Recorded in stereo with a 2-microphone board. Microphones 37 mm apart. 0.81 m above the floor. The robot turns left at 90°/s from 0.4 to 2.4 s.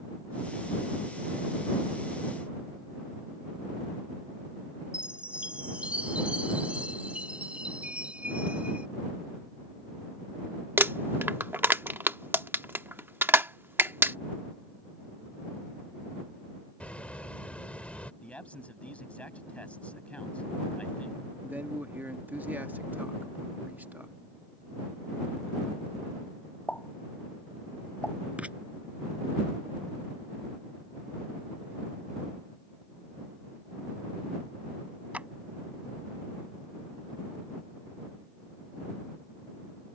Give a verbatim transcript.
The absence of these exact tests accounts, I think. Then we'll hear enthusiastic talk from Restart.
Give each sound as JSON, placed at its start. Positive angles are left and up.
{"t": 4.9, "sound": "a chime", "side_deg": -35}
{"t": 10.8, "sound": "crumpling", "side_deg": -70}
{"t": 16.8, "sound": "a bird", "side_deg": 35}
{"t": 18.2, "sound": "a man speaking", "side_deg": 35}
{"t": 21.4, "sound": "a man speaking", "side_deg": -55}
{"t": 26.7, "sound": "a pop", "side_deg": 40}
{"t": 28.4, "sound": "writing", "side_deg": -40}
{"t": 35.1, "sound": "a clap", "side_deg": -40}